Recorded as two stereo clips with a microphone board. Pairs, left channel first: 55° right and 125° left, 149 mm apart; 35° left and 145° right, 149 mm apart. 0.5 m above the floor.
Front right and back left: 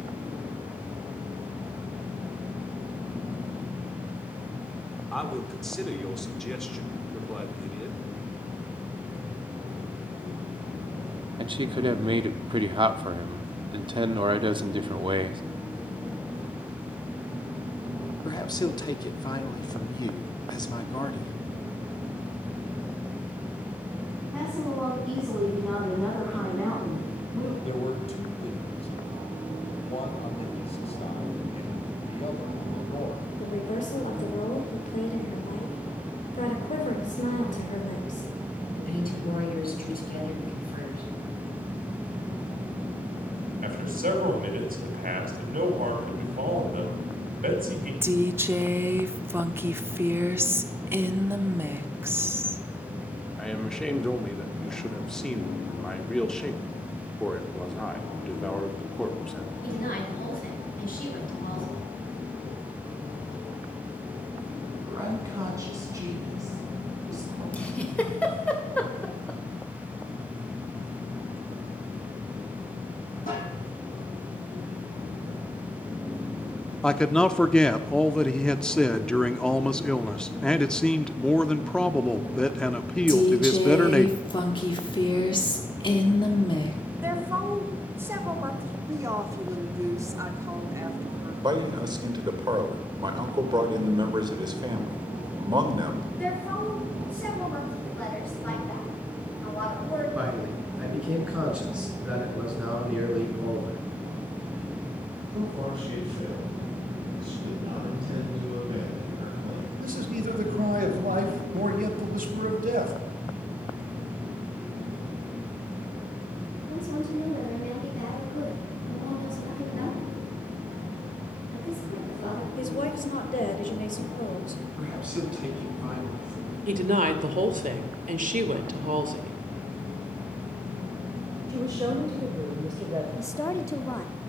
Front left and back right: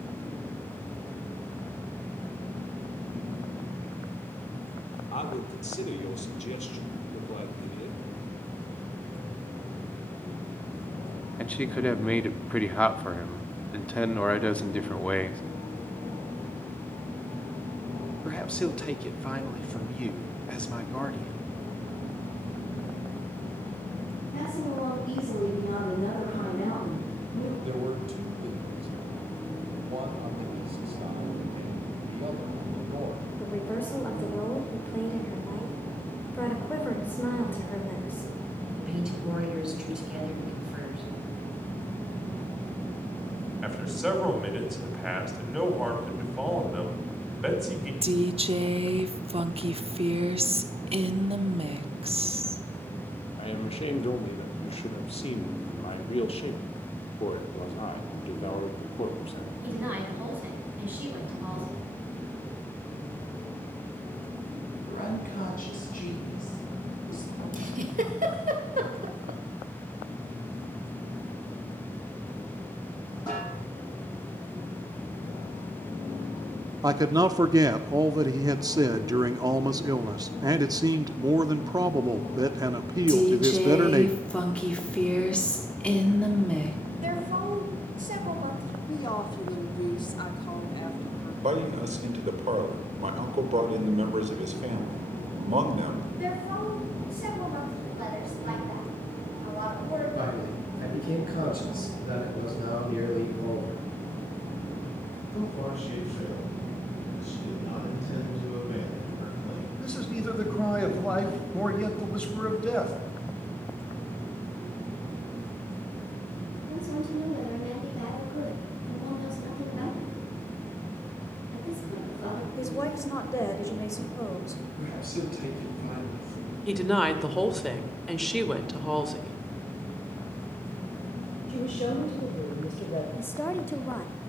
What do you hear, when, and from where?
5.1 s a man speaking: 30° left, 1.8 m
11.4 s a man speaking: 105° left, 0.8 m
18.2 s a man speaking: 40° right, 1.0 m
24.3 s a woman speaking: 40° left, 4 m
27.6 s a man speaking: 100° right, 2 m
33.4 s a woman speaking: 40° right, 1.8 m
38.8 s a woman speaking: 60° right, 6 m
43.6 s a man speaking: 125° left, 3.5 m
48.0 s a woman speaking: 170° right, 1.0 m
53.4 s a man speaking: 30° left, 1.4 m
59.6 s a woman speaking: 70° right, 5.5 m
64.9 s a woman speaking: 55° left, 5.5 m
67.5 s a giggle: 135° right, 2 m
73.3 s a snare drum: 30° right, 9 m
76.8 s a man speaking: 130° right, 0.7 m
83.1 s a woman speaking: 40° right, 1.4 m
87.0 s a woman speaking: 160° right, 2 m
88.9 s a woman speaking: 70° left, 1.4 m
91.4 s a man speaking: straight behind, 2 m
96.2 s a woman speaking: 25° left, 10 m
100.2 s a man speaking: 40° left, 6 m
105.3 s a man speaking: 70° left, 4.5 m
109.8 s a man speaking: 115° left, 2.5 m
116.7 s a woman speaking: 30° right, 9 m
122.6 s a woman speaking: 35° right, 1.8 m
124.8 s a man speaking: 40° left, 5.5 m
126.7 s a woman speaking: 120° left, 1.5 m
131.5 s a woman speaking: 65° left, 2 m
133.2 s a woman speaking: 20° right, 1.2 m